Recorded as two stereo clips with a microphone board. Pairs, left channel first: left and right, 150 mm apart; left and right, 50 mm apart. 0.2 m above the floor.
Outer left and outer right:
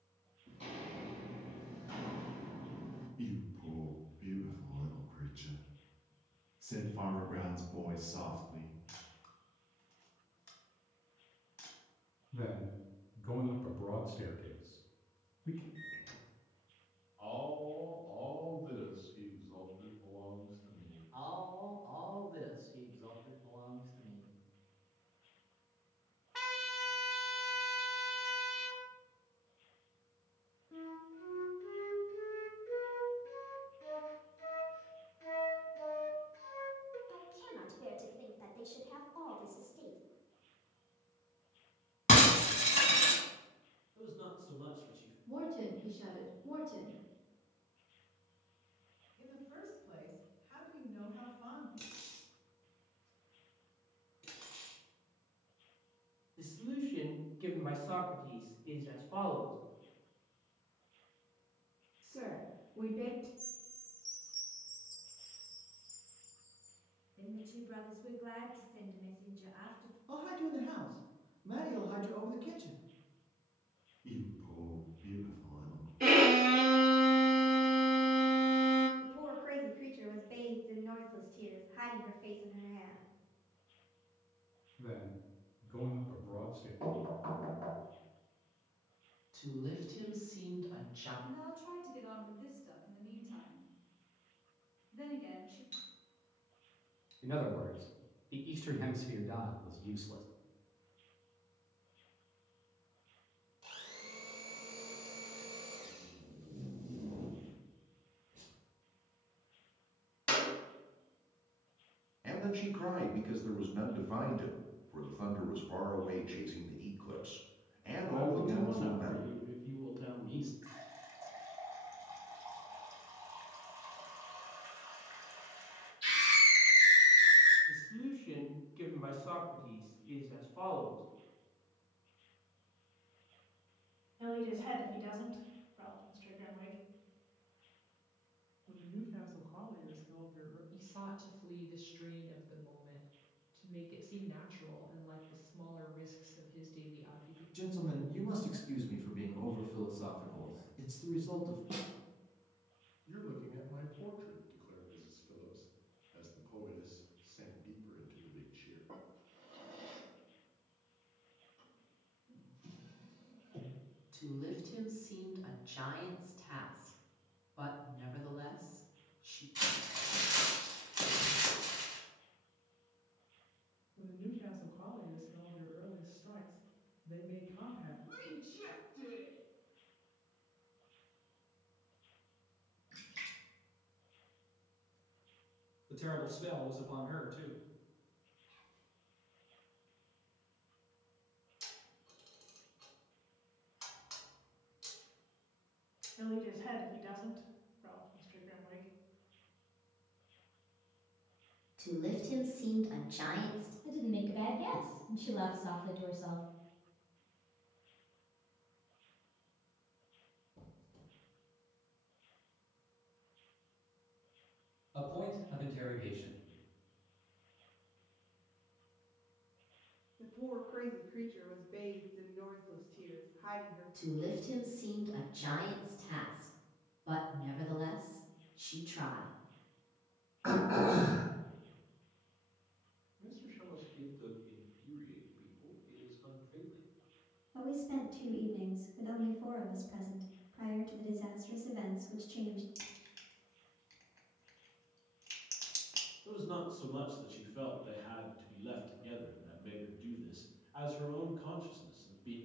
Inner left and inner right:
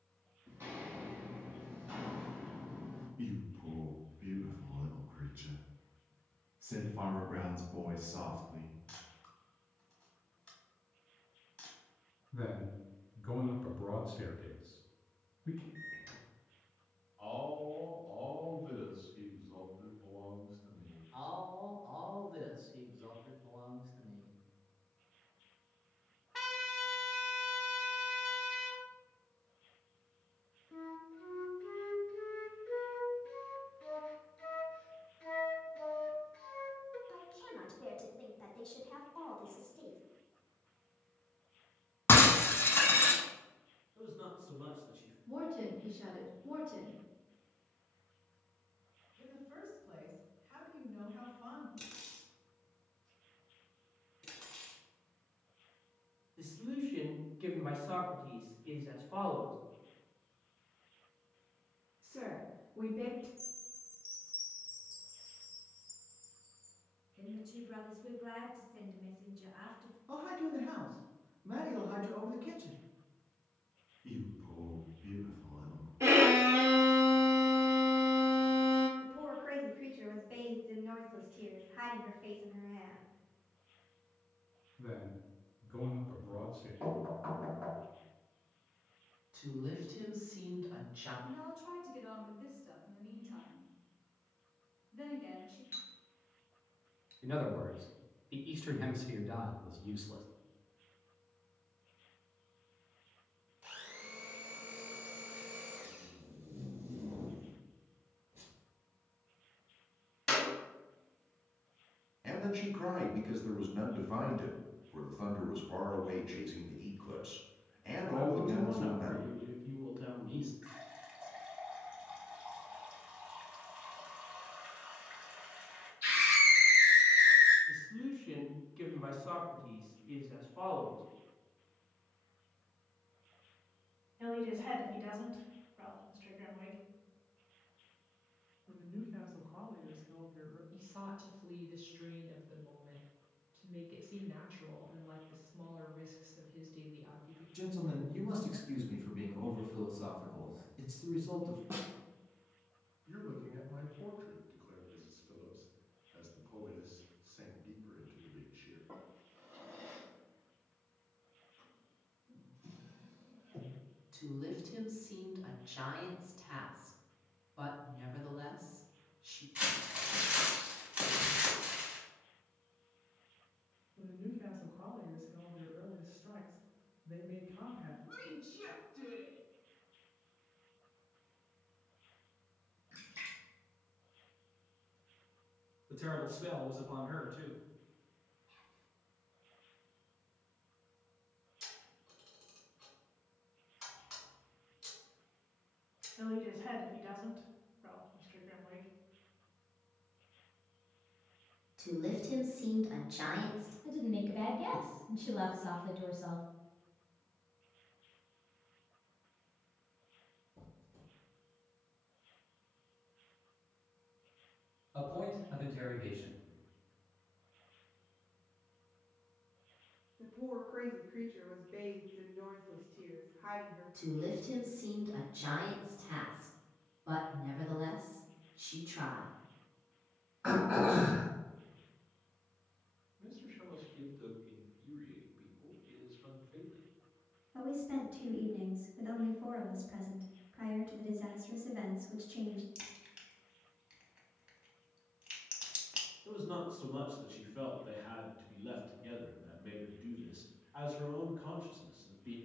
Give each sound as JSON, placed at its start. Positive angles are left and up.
{"t": 0.5, "sound": "footsteps", "side_deg": -50, "distance_m": 1.6}
{"t": 3.2, "sound": "a man speaking", "side_deg": -45, "distance_m": 1.4}
{"t": 8.9, "sound": "a camera shutter", "side_deg": 20, "distance_m": 1.2}
{"t": 12.3, "sound": "a man speaking", "side_deg": 20, "distance_m": 1.0}
{"t": 15.8, "sound": "a microwave", "side_deg": -40, "distance_m": 1.7}
{"t": 17.2, "sound": "a man speaking", "side_deg": -10, "distance_m": 1.6}
{"t": 21.1, "sound": "a man speaking", "side_deg": -15, "distance_m": 1.1}
{"t": 26.3, "sound": "a trumpet", "side_deg": 0, "distance_m": 0.6}
{"t": 30.7, "sound": "a flute", "side_deg": 20, "distance_m": 0.6}
{"t": 37.1, "sound": "a woman speaking", "side_deg": 15, "distance_m": 1.1}
{"t": 42.1, "sound": "breaking glass", "side_deg": 55, "distance_m": 0.8}
{"t": 44.0, "sound": "a man speaking", "side_deg": -40, "distance_m": 1.7}
{"t": 45.3, "sound": "a woman speaking", "side_deg": -25, "distance_m": 2.0}
{"t": 49.2, "sound": "a woman speaking", "side_deg": -45, "distance_m": 2.0}
{"t": 51.8, "sound": "cutlery clinking", "side_deg": 5, "distance_m": 1.3}
{"t": 56.4, "sound": "a man speaking", "side_deg": -25, "distance_m": 1.1}
{"t": 62.0, "sound": "a woman speaking", "side_deg": -45, "distance_m": 1.8}
{"t": 63.4, "sound": "a chime", "side_deg": -60, "distance_m": 1.4}
{"t": 67.2, "sound": "a woman speaking", "side_deg": -15, "distance_m": 2.0}
{"t": 70.1, "sound": "a man speaking", "side_deg": -40, "distance_m": 1.5}
{"t": 74.0, "sound": "a man speaking", "side_deg": -10, "distance_m": 2.0}
{"t": 76.0, "sound": "a violin", "side_deg": -80, "distance_m": 0.6}
{"t": 79.0, "sound": "a woman speaking", "side_deg": -20, "distance_m": 1.1}
{"t": 84.8, "sound": "a man speaking", "side_deg": 5, "distance_m": 1.2}
{"t": 86.8, "sound": "knocking", "side_deg": -35, "distance_m": 1.8}
{"t": 89.3, "sound": "a woman speaking", "side_deg": -25, "distance_m": 1.6}
{"t": 91.2, "sound": "a woman speaking", "side_deg": -15, "distance_m": 1.4}
{"t": 95.7, "sound": "a clink", "side_deg": -55, "distance_m": 1.5}
{"t": 97.2, "sound": "a man speaking", "side_deg": -25, "distance_m": 1.1}
{"t": 103.6, "sound": "a blender", "side_deg": -40, "distance_m": 0.7}
{"t": 105.8, "sound": "tape being pulled", "side_deg": -60, "distance_m": 0.9}
{"t": 110.3, "sound": "a clap", "side_deg": 5, "distance_m": 1.3}
{"t": 112.2, "sound": "a man speaking", "side_deg": -10, "distance_m": 1.0}
{"t": 118.1, "sound": "a woman speaking", "side_deg": -25, "distance_m": 1.2}
{"t": 120.6, "sound": "a running tap", "side_deg": -20, "distance_m": 0.7}
{"t": 126.0, "sound": "a scream", "side_deg": -40, "distance_m": 1.6}
{"t": 127.7, "sound": "a man speaking", "side_deg": -5, "distance_m": 1.5}
{"t": 134.2, "sound": "a woman speaking", "side_deg": -35, "distance_m": 1.9}
{"t": 138.7, "sound": "a woman speaking", "side_deg": -20, "distance_m": 1.1}
{"t": 140.7, "sound": "a woman speaking", "side_deg": -35, "distance_m": 1.3}
{"t": 147.5, "sound": "a man speaking", "side_deg": 0, "distance_m": 1.9}
{"t": 151.7, "sound": "a snare drum", "side_deg": -55, "distance_m": 0.8}
{"t": 153.1, "sound": "a man speaking", "side_deg": -40, "distance_m": 1.5}
{"t": 158.9, "sound": "a drawer", "side_deg": -45, "distance_m": 2.0}
{"t": 164.1, "sound": "a woman speaking", "side_deg": -15, "distance_m": 1.1}
{"t": 169.6, "sound": "crumpling", "side_deg": -30, "distance_m": 1.1}
{"t": 174.0, "sound": "a woman speaking", "side_deg": -50, "distance_m": 1.8}
{"t": 178.0, "sound": "a woman speaking", "side_deg": 10, "distance_m": 1.2}
{"t": 182.9, "sound": "a splash", "side_deg": -55, "distance_m": 1.5}
{"t": 185.9, "sound": "a man speaking", "side_deg": -45, "distance_m": 1.9}
{"t": 188.5, "sound": "whispering", "side_deg": -10, "distance_m": 1.6}
{"t": 191.6, "sound": "a camera shutter", "side_deg": -5, "distance_m": 1.7}
{"t": 196.2, "sound": "a woman speaking", "side_deg": -30, "distance_m": 1.7}
{"t": 201.8, "sound": "a woman speaking", "side_deg": -10, "distance_m": 1.0}
{"t": 203.8, "sound": "a woman speaking", "side_deg": 15, "distance_m": 1.4}
{"t": 210.6, "sound": "a squeak", "side_deg": -65, "distance_m": 1.3}
{"t": 214.9, "sound": "a man speaking", "side_deg": -50, "distance_m": 1.8}
{"t": 220.2, "sound": "a woman speaking", "side_deg": -40, "distance_m": 1.7}
{"t": 223.9, "sound": "a woman speaking", "side_deg": -45, "distance_m": 1.7}
{"t": 230.4, "sound": "throat clearing", "side_deg": -20, "distance_m": 1.8}
{"t": 233.2, "sound": "a man speaking", "side_deg": -20, "distance_m": 1.7}
{"t": 237.5, "sound": "a woman speaking", "side_deg": -30, "distance_m": 1.8}
{"t": 242.8, "sound": "a crack", "side_deg": -25, "distance_m": 0.8}
{"t": 246.2, "sound": "a man speaking", "side_deg": -35, "distance_m": 1.5}